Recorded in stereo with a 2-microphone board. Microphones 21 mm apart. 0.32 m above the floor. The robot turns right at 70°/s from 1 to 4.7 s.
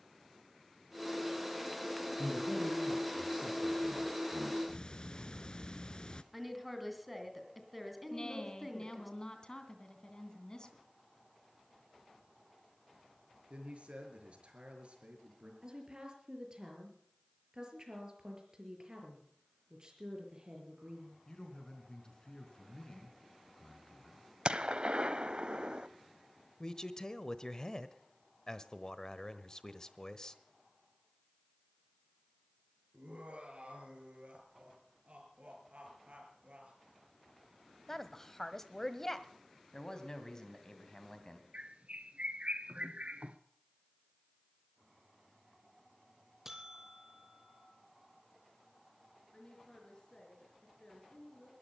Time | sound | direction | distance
2.2 | a man speaking | 125° left | 5 m
4.7 | ticking | 40° left (ahead or behind) | 0.8 m
6.3 | a woman speaking | 5° right (ahead or behind) | 2.5 m
8.1 | a woman speaking | 35° left (ahead or behind) | 2.5 m
13.5 | a man speaking | 65° right (ahead or behind) | 5 m
15.6 | a woman speaking | 35° right (ahead or behind) | 5.5 m
21.3 | a man speaking | 35° left (ahead or behind) | 4.5 m
24.4 | a gunshot | 55° right (ahead or behind) | 0.6 m
26.6 | a man speaking | 25° left (ahead or behind) | 1.1 m
32.9 | laughter | 75° right (ahead or behind) | 5.5 m
37.9 | a woman speaking | 15° left (ahead or behind) | 1.5 m
39.7 | a man speaking | 25° left (ahead or behind) | 3 m
41.5 | a bird | 80° right | 0.9 m
46.5 | a buzzer | 20° right (ahead or behind) | 2.0 m
49.3 | a woman speaking | 35° left (ahead or behind) | 4.5 m